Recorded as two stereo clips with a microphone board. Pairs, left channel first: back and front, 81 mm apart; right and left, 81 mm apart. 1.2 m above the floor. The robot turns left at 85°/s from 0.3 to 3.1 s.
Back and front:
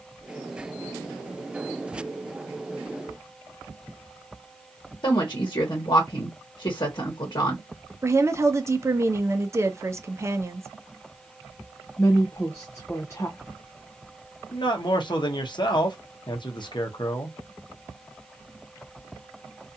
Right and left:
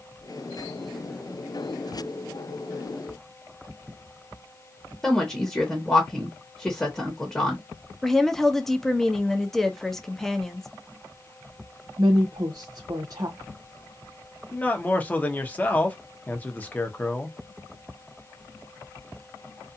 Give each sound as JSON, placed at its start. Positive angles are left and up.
{"t": 5.0, "sound": "a woman speaking", "azimuth_deg": -175, "distance_m": 1.0}
{"t": 8.0, "sound": "a woman speaking", "azimuth_deg": -5, "distance_m": 0.5}
{"t": 12.0, "sound": "a woman speaking", "azimuth_deg": 130, "distance_m": 0.5}
{"t": 14.5, "sound": "a man speaking", "azimuth_deg": -160, "distance_m": 0.8}